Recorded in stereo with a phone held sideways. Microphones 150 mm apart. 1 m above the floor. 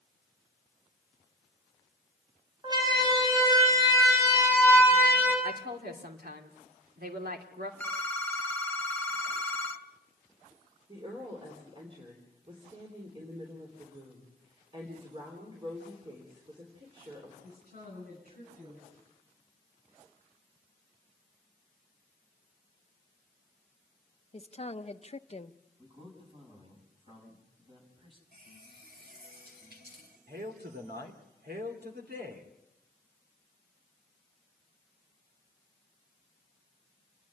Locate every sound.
2.6 s a siren: 30° right (ahead or behind), 5.5 m; by 5.3 s 10° right (ahead or behind), 6.5 m
5.4 s a woman speaking: 75° right (ahead or behind), 2.5 m
7.8 s a phone ringing: 10° left (ahead or behind), 0.9 m
10.9 s a woman speaking: 30° right (ahead or behind), 4 m
17.4 s a woman speaking: 75° right (ahead or behind), 10 m
24.3 s a woman speaking: 40° left (ahead or behind), 0.8 m
25.8 s a man speaking: 30° right (ahead or behind), 6.5 m
28.3 s a running tap: 80° right, 3.5 m
30.3 s a man speaking: 85° right, 2.5 m